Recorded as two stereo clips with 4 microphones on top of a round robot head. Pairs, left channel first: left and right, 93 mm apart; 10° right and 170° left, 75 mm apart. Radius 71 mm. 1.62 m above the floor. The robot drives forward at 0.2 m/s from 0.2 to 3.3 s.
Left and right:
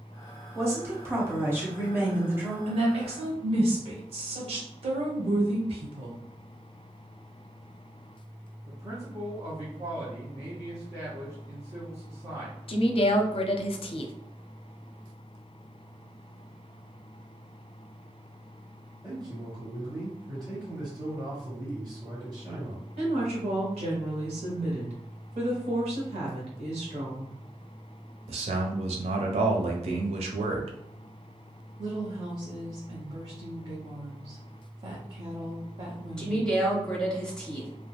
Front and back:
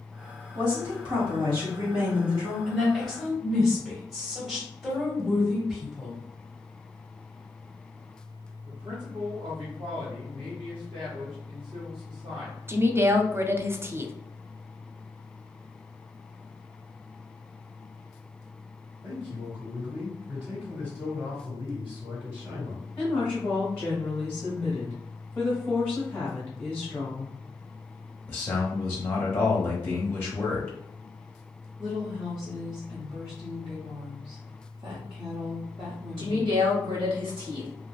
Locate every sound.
0.6 s a woman speaking: 150° right, 1.2 m; by 2.6 s 155° right, 1.6 m
2.7 s a woman speaking: 95° right, 1.2 m; by 6.2 s 105° right, 1.2 m
8.7 s a man speaking: 145° right, 0.6 m
12.7 s a woman speaking: 110° left, 0.5 m
19.0 s a man speaking: 135° right, 1.7 m
23.0 s a woman speaking: 90° right, 0.7 m
28.3 s a man speaking: 80° right, 0.7 m
31.8 s a woman speaking: 135° right, 0.6 m
36.2 s a woman speaking: 170° left, 1.3 m